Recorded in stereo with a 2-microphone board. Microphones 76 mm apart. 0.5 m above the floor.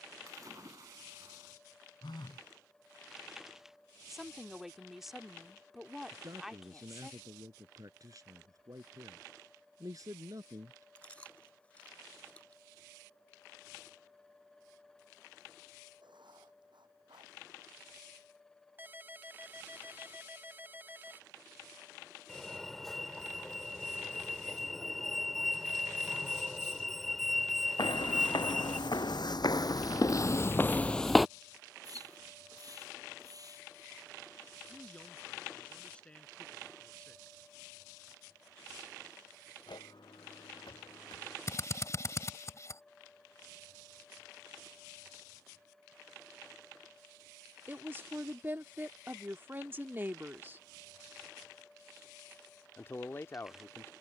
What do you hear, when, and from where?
0.3 s a splash: 45° right (ahead or behind)
2.0 s a phone buzzing: 80° left
4.1 s a woman speaking: 5° right (ahead or behind)
6.1 s a man speaking: 50° right (ahead or behind)
10.9 s chewing: 20° left (ahead or behind)
16.0 s writing: 80° right
18.8 s a ringtone: 25° right (ahead or behind)
22.3 s a fire alarm: 5° left (ahead or behind)
27.8 s footsteps: 80° left; by 31.3 s 5° right (ahead or behind)
31.8 s a splash: 50° right (ahead or behind)
34.7 s a man speaking: 15° left (ahead or behind)
39.7 s footsteps: 75° left (ahead or behind)
41.5 s a drill: 40° left (ahead or behind)
47.7 s a woman speaking: 30° right (ahead or behind)
52.8 s a man speaking: 30° left (ahead or behind)